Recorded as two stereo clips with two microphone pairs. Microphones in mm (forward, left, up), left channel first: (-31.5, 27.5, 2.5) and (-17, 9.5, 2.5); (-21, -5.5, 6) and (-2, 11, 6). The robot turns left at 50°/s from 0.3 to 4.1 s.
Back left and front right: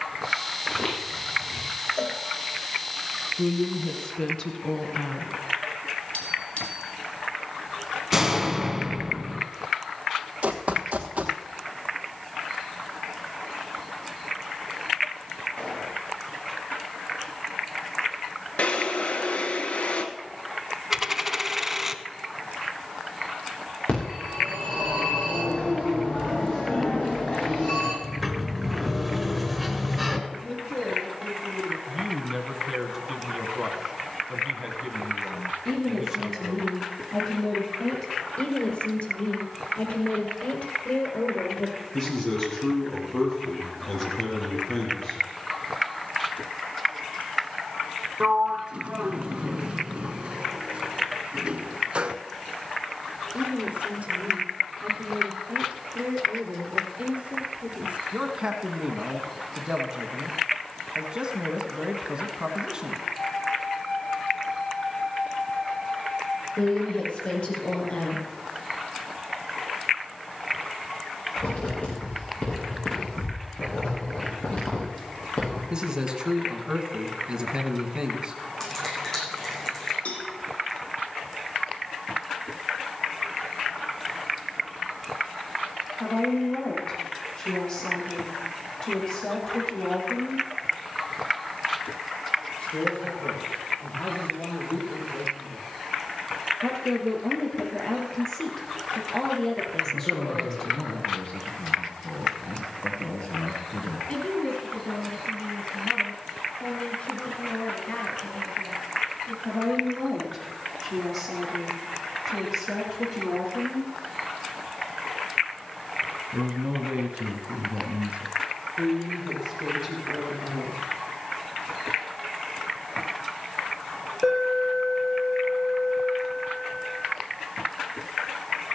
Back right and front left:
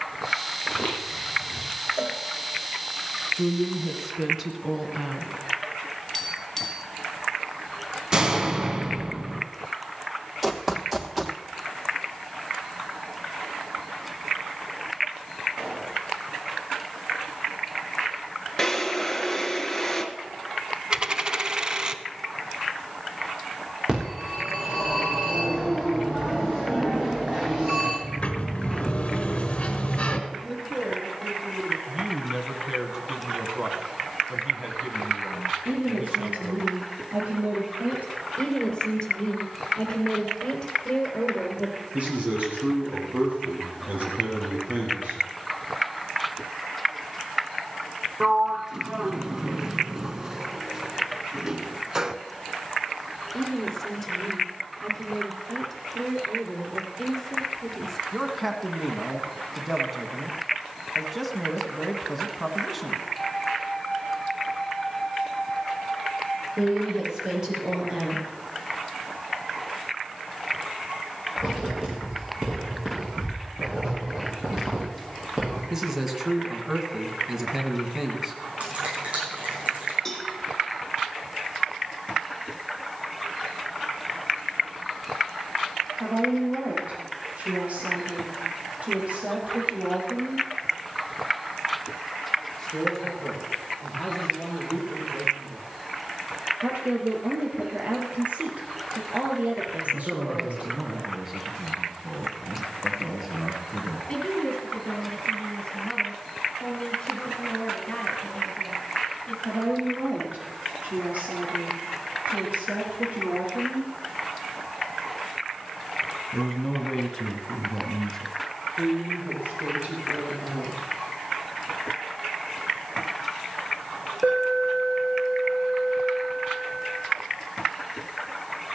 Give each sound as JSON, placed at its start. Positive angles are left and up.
{"t": 0.7, "sound": "footsteps", "azimuth_deg": -150, "distance_m": 8.0}
{"t": 2.0, "sound": "a cowbell", "azimuth_deg": 90, "distance_m": 0.5}
{"t": 3.4, "sound": "a woman speaking", "azimuth_deg": 145, "distance_m": 1.9}
{"t": 6.1, "sound": "tapping", "azimuth_deg": 135, "distance_m": 2.5}
{"t": 8.1, "sound": "a door slam", "azimuth_deg": 15, "distance_m": 1.0}
{"t": 10.4, "sound": "running footsteps", "azimuth_deg": -45, "distance_m": 1.2}
{"t": 15.6, "sound": "a pop", "azimuth_deg": 90, "distance_m": 6.0}
{"t": 18.6, "sound": "a drawer", "azimuth_deg": 140, "distance_m": 1.2}
{"t": 20.9, "sound": "a dropped coin", "azimuth_deg": 20, "distance_m": 0.7}
{"t": 23.9, "sound": "a phone ringing", "azimuth_deg": 95, "distance_m": 7.5}
{"t": 28.0, "sound": "a sliding door", "azimuth_deg": -140, "distance_m": 1.5}
{"t": 30.3, "sound": "a man speaking", "azimuth_deg": 95, "distance_m": 7.0}
{"t": 31.9, "sound": "a man speaking", "azimuth_deg": 20, "distance_m": 1.7}
{"t": 35.6, "sound": "a woman speaking", "azimuth_deg": 60, "distance_m": 6.5}
{"t": 38.4, "sound": "a woman speaking", "azimuth_deg": 155, "distance_m": 3.0}
{"t": 41.9, "sound": "a man speaking", "azimuth_deg": 70, "distance_m": 6.0}
{"t": 48.2, "sound": "a sliding door", "azimuth_deg": -25, "distance_m": 0.6}
{"t": 53.3, "sound": "a woman speaking", "azimuth_deg": -55, "distance_m": 2.5}
{"t": 58.1, "sound": "a man speaking", "azimuth_deg": -65, "distance_m": 1.4}
{"t": 63.2, "sound": "a flute", "azimuth_deg": 125, "distance_m": 4.5}
{"t": 66.6, "sound": "a woman speaking", "azimuth_deg": 95, "distance_m": 5.0}
{"t": 71.4, "sound": "writing", "azimuth_deg": 95, "distance_m": 6.5}
{"t": 75.7, "sound": "a man speaking", "azimuth_deg": -30, "distance_m": 1.8}
{"t": 78.6, "sound": "a finger snap", "azimuth_deg": 60, "distance_m": 8.5}
{"t": 80.0, "sound": "a cowbell", "azimuth_deg": 140, "distance_m": 3.0}
{"t": 86.0, "sound": "a woman speaking", "azimuth_deg": 70, "distance_m": 5.5}
{"t": 92.6, "sound": "a man speaking", "azimuth_deg": 120, "distance_m": 4.0}
{"t": 96.6, "sound": "a woman speaking", "azimuth_deg": 60, "distance_m": 3.5}
{"t": 99.8, "sound": "a man speaking", "azimuth_deg": 110, "distance_m": 2.5}
{"t": 104.1, "sound": "a woman speaking", "azimuth_deg": 165, "distance_m": 3.0}
{"t": 109.5, "sound": "a woman speaking", "azimuth_deg": 45, "distance_m": 4.5}
{"t": 116.3, "sound": "a man speaking", "azimuth_deg": -70, "distance_m": 2.5}
{"t": 118.8, "sound": "a woman speaking", "azimuth_deg": 35, "distance_m": 5.5}
{"t": 124.2, "sound": "an alarm", "azimuth_deg": 20, "distance_m": 3.5}